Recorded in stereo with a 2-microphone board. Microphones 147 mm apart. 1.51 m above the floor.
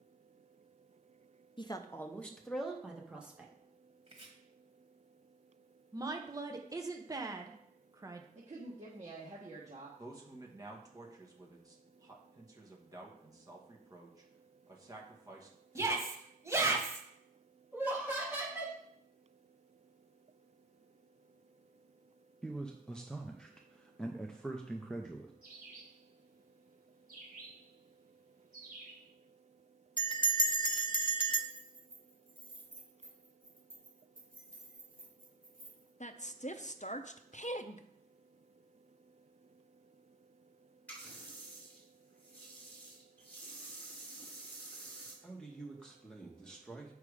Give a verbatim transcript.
He felt almost thrilled by the prospect. "My blood isn't bad," cried. "They couldn't give me a heavier job." Those whom it now tortures with its hot pincers of doubt and self-reproach are sacrificed. Yes! Yes! What? He was astonished and at first incredulous. That stiff-starched pig! How do you explain the striking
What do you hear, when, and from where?
1.6 s a woman speaking: 35° left (ahead or behind), 0.6 m; by 3.5 s 10° right (ahead or behind), 2.0 m
4.1 s chopping: 45° right (ahead or behind), 1.7 m
5.9 s a woman speaking: 25° right (ahead or behind), 0.9 m
8.3 s a woman speaking: 50° right (ahead or behind), 1.2 m
10.0 s a man speaking: 25° right (ahead or behind), 1.5 m
15.8 s a shout: 20° right (ahead or behind), 1.3 m
17.7 s laughter: 15° right (ahead or behind), 2.5 m
22.4 s a man speaking: 5° left (ahead or behind), 0.6 m
25.4 s a bird: 70° right (ahead or behind), 3 m
30.0 s a bell: 30° left (ahead or behind), 0.7 m
31.5 s keys jangling: 65° right (ahead or behind), 2 m
36.0 s a woman speaking: 55° left (ahead or behind), 0.6 m
40.9 s a running tap: 10° left (ahead or behind), 3 m
45.2 s a man speaking: 5° left (ahead or behind), 1.5 m